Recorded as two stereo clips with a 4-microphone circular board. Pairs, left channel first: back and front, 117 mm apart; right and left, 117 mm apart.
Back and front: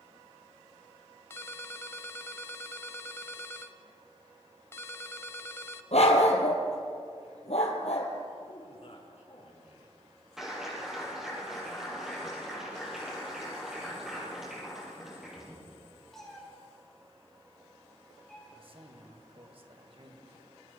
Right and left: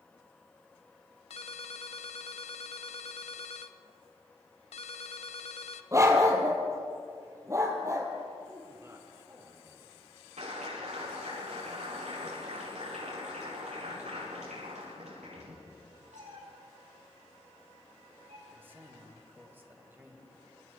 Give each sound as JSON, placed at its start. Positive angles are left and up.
{"t": 1.3, "sound": "a ringtone", "azimuth_deg": -110, "distance_m": 1.0}
{"t": 5.9, "sound": "a dog barking", "azimuth_deg": 155, "distance_m": 3.0}
{"t": 8.5, "sound": "a man speaking", "azimuth_deg": 150, "distance_m": 5.5}
{"t": 10.4, "sound": "a clap", "azimuth_deg": 85, "distance_m": 7.5}
{"t": 16.1, "sound": "a cat meowing", "azimuth_deg": 95, "distance_m": 6.0}
{"t": 18.5, "sound": "a man speaking", "azimuth_deg": 20, "distance_m": 2.5}